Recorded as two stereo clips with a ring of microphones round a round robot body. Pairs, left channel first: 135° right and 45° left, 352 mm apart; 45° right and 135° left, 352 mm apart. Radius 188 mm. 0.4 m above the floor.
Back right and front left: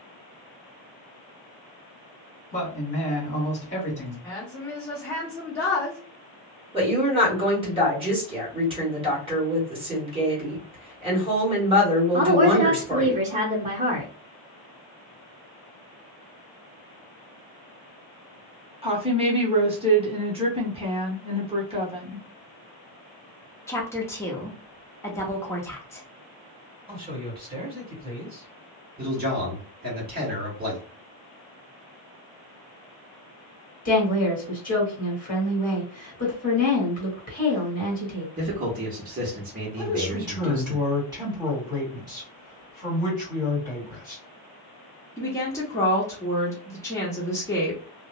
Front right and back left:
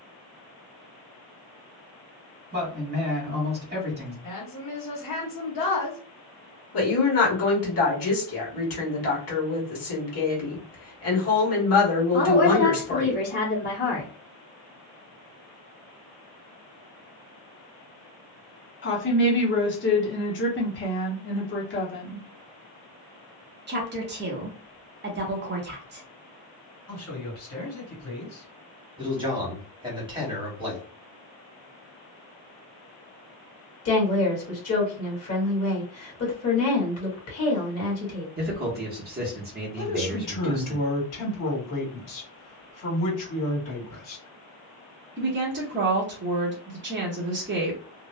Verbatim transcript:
But in man, almost everything's handsome is as handsome does. But you are not going to die just yet, returned the doctor with assumed gaiety. And home and mother will Model do wonders Orthodox for you. Believers have them by heart. Coffee may be roasted in a dripping pan in a brick oven. Chapter two. A double quartet. I'll show you upstairs, if you please. Little John had the tenor of life. Danglars was joking in a friendly way, but Fernand looked pale and agitated. Difficulty of subsistence made the Let invaders us return to our temporal acquaintance, from which we are digressed. He began to crawl toward the chance of escape,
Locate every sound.
2.5 s a man speaking: 170° left, 1.6 m
4.2 s a woman speaking: 50° right, 1.2 m
6.7 s a woman speaking: 25° right, 1.7 m
12.1 s a woman speaking: 10° right, 0.9 m
18.8 s a woman speaking: 20° right, 0.9 m
23.7 s a woman speaking: 150° left, 0.9 m
26.9 s a man speaking: 25° right, 1.9 m
29.0 s a man speaking: 75° left, 1.6 m
33.9 s a woman speaking: 75° right, 1.8 m
38.4 s a man speaking: 95° left, 0.9 m
39.8 s a woman speaking: 30° right, 1.8 m
45.2 s a woman speaking: 150° left, 1.0 m